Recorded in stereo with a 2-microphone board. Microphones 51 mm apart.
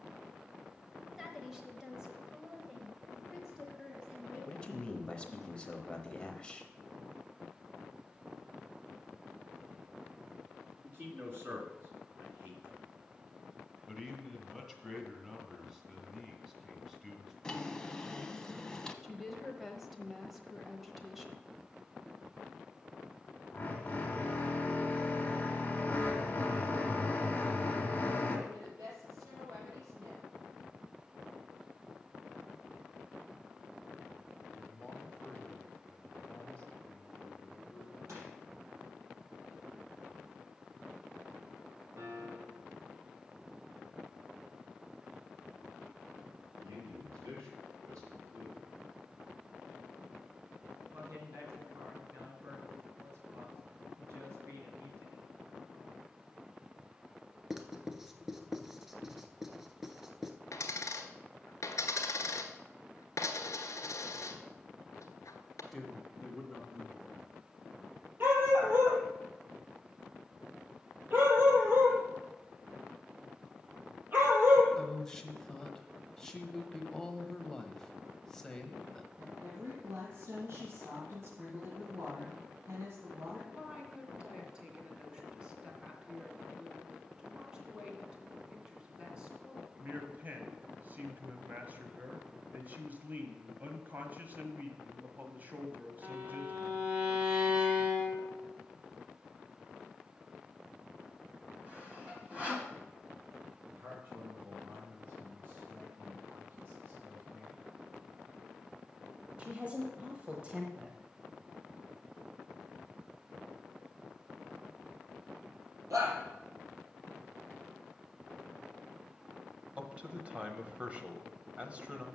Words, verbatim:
What did you mean by speaking so about the ash? We keep no circles. I hate them. But even in much greater numbers than these came students. She did her best to mask her agitation. She thought she would be all her life safe. At every black stone she stopped and sprinkled it with water, and as the water... Why couldn't I have taken a notion to step out here in the gloom to watch the way you took the pictures of that scroll? Mere pen seemed to have mastered her, and she was leaning, unconscious and weeping, upon the shoulder of some gentleman. She has an awful temper. Up to the time of Herschel, astronauts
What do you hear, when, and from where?
1.2 s a woman speaking: 10° right (ahead or behind), 1.3 m
4.5 s a man speaking: 20° left (ahead or behind), 0.9 m
10.8 s a man speaking: 45° right (ahead or behind), 2.5 m
13.9 s a man speaking: 10° right (ahead or behind), 1.8 m
17.4 s a drawer: 15° left (ahead or behind), 0.7 m
19.0 s a woman speaking: centre (ahead or behind), 1.0 m
23.5 s a drill: 30° left (ahead or behind), 1.9 m
28.5 s a woman speaking: 70° right (ahead or behind), 6 m
34.5 s a man speaking: 20° left (ahead or behind), 1.8 m
38.1 s crushing: 60° right (ahead or behind), 5 m
42.0 s a piano: 60° right (ahead or behind), 1.7 m
46.6 s a man speaking: 75° right (ahead or behind), 5.5 m
50.9 s a man speaking: 55° right (ahead or behind), 3 m
57.5 s writing: 5° right (ahead or behind), 0.9 m
60.5 s a dropped coin: 80° left, 0.9 m
65.7 s a man speaking: centre (ahead or behind), 1.7 m
68.2 s a dog barking: 40° right (ahead or behind), 2.5 m
74.8 s a woman speaking: 10° left (ahead or behind), 1.1 m
79.2 s a woman speaking: 55° right (ahead or behind), 2.5 m
83.5 s a woman speaking: 20° right (ahead or behind), 2.5 m
89.8 s a man speaking: 35° right (ahead or behind), 1.3 m
96.0 s a violin: 20° right (ahead or behind), 1.7 m
101.7 s sawing: 25° right (ahead or behind), 1.9 m
103.7 s a man speaking: 40° right (ahead or behind), 2.5 m
109.4 s a woman speaking: 20° right (ahead or behind), 1.3 m
115.9 s a shout: 80° right, 5.5 m
119.8 s a man speaking: 25° right (ahead or behind), 1.0 m